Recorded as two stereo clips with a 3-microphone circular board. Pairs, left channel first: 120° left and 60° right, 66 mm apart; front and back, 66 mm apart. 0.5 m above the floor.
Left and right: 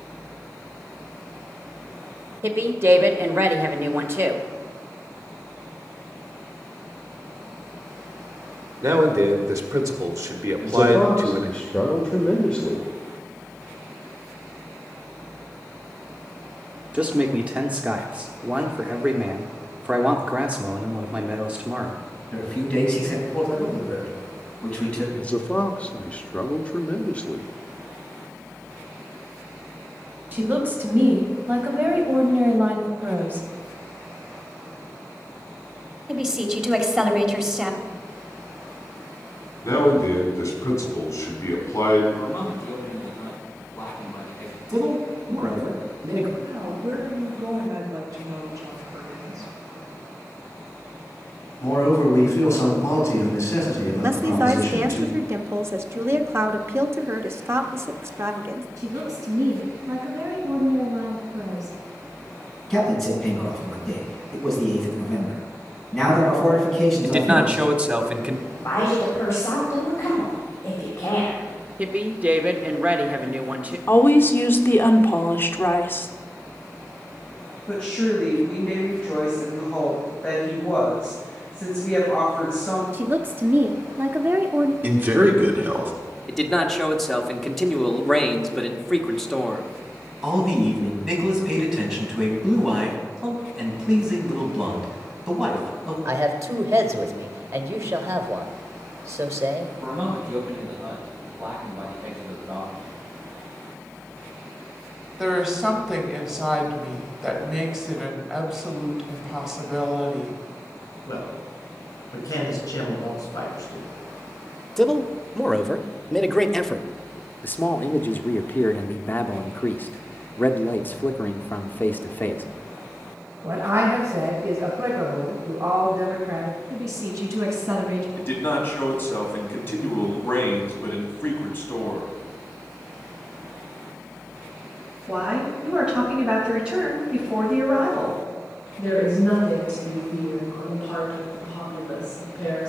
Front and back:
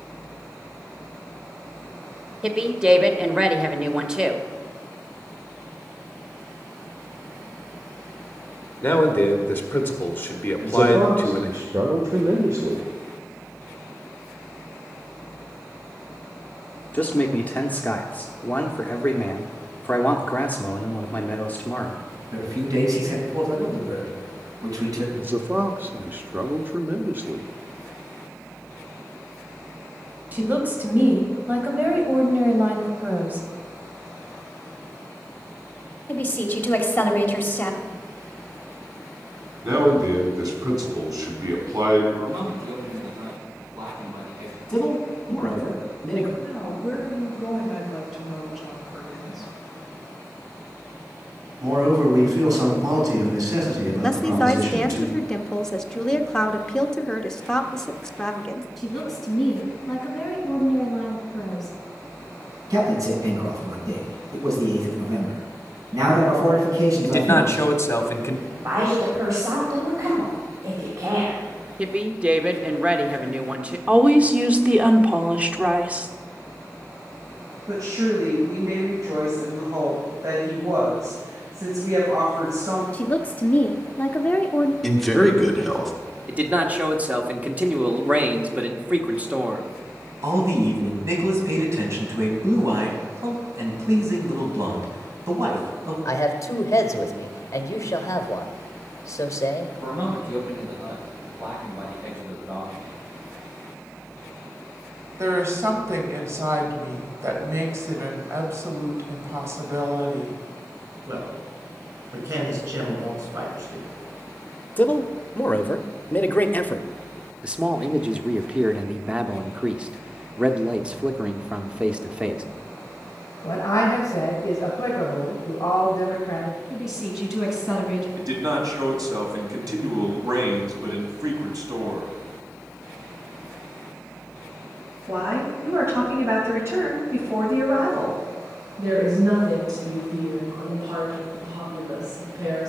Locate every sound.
2.4 s a woman speaking: 105° right, 1.3 m
8.8 s a man speaking: 50° right, 1.5 m
10.6 s a man speaking: 165° right, 1.3 m
16.9 s a man speaking: 25° right, 1.0 m
22.3 s a man speaking: 165° right, 4 m
25.1 s a man speaking: 170° left, 1.0 m
30.3 s a woman speaking: 120° right, 2.5 m
36.1 s a woman speaking: straight ahead, 1.4 m
39.6 s a man speaking: 160° left, 4 m
42.2 s a man speaking: 170° left, 4 m
44.7 s a man speaking: 75° right, 5 m
46.4 s a woman speaking: 85° right, 5 m
51.6 s a man speaking: 165° left, 4 m
54.0 s a woman speaking: 75° right, 1.0 m
58.8 s a woman speaking: 90° right, 5 m
62.7 s a man speaking: 160° right, 4.5 m
67.0 s a man speaking: 5° right, 1.3 m
68.5 s a woman speaking: 160° left, 3 m
71.8 s a woman speaking: 120° right, 0.9 m
73.9 s a woman speaking: 130° left, 1.0 m
77.7 s a woman speaking: 165° right, 2.5 m
82.9 s a woman speaking: 45° right, 0.7 m
84.8 s a man speaking: 90° right, 1.5 m
86.3 s a man speaking: 155° right, 1.2 m
90.2 s a man speaking: 140° right, 3.5 m
96.0 s a man speaking: 25° right, 1.4 m
99.8 s a man speaking: 120° right, 3 m
105.2 s a woman speaking: 145° right, 2.5 m
111.1 s a man speaking: 150° left, 5 m
114.8 s a man speaking: 40° left, 0.7 m
117.4 s a man speaking: 125° left, 0.8 m
123.4 s a man speaking: 25° right, 1.8 m
126.7 s a woman speaking: 100° right, 4.5 m
128.2 s a man speaking: straight behind, 3 m
135.1 s a woman speaking: 135° right, 3.5 m
138.8 s a woman speaking: straight behind, 5.5 m